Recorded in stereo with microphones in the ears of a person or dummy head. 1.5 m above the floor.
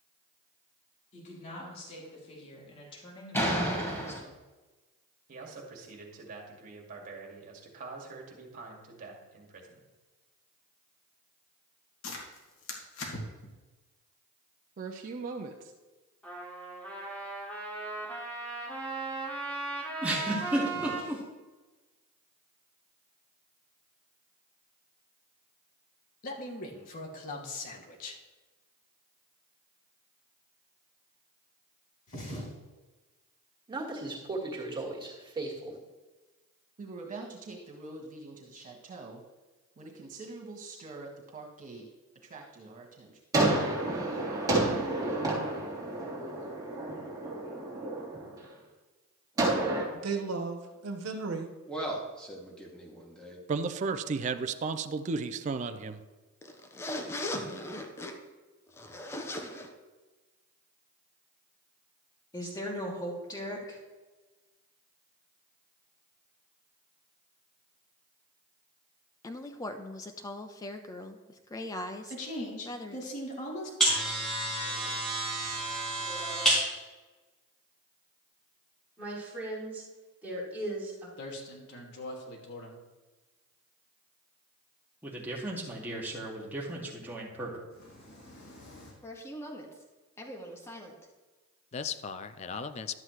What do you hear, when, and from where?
1.1 s a woman speaking: 40° left (ahead or behind), 3.5 m; by 4.3 s 5° left (ahead or behind), 1.8 m
3.3 s a door slam: 20° left (ahead or behind), 1.6 m
5.3 s a man speaking: 55° right (ahead or behind), 2 m
12.0 s tearing paper: 75° left (ahead or behind), 1.9 m
14.8 s a woman speaking: 55° right (ahead or behind), 0.8 m
16.2 s a trumpet: 5° left (ahead or behind), 2 m
20.0 s a giggle: 15° right (ahead or behind), 2.0 m
26.2 s a man speaking: 45° left (ahead or behind), 1.8 m
32.1 s a thud: 55° left (ahead or behind), 2 m
33.7 s a man speaking: 15° right (ahead or behind), 1.7 m
36.8 s a woman speaking: 40° right (ahead or behind), 1.6 m
43.3 s a gunshot: 25° right (ahead or behind), 3 m
49.9 s a woman speaking: 80° right, 1.3 m
51.7 s a man speaking: 5° left (ahead or behind), 2.5 m
53.5 s a man speaking: 45° right (ahead or behind), 0.6 m
56.4 s a zipper: 10° left (ahead or behind), 1.0 m
62.3 s a woman speaking: 15° left (ahead or behind), 2.5 m
69.2 s a woman speaking: 15° left (ahead or behind), 0.9 m
72.1 s a woman speaking: 40° left (ahead or behind), 2.5 m
73.8 s a buzzer: centre (ahead or behind), 3.5 m
79.0 s a woman speaking: 15° right (ahead or behind), 5 m
81.2 s a man speaking: 65° left (ahead or behind), 2 m
85.0 s a man speaking: 15° right (ahead or behind), 2 m
87.7 s footsteps: 50° left (ahead or behind), 4.5 m; by 88.9 s 65° left (ahead or behind), 4 m
89.0 s a woman speaking: 10° left (ahead or behind), 1.8 m
91.7 s a man speaking: 35° left (ahead or behind), 0.5 m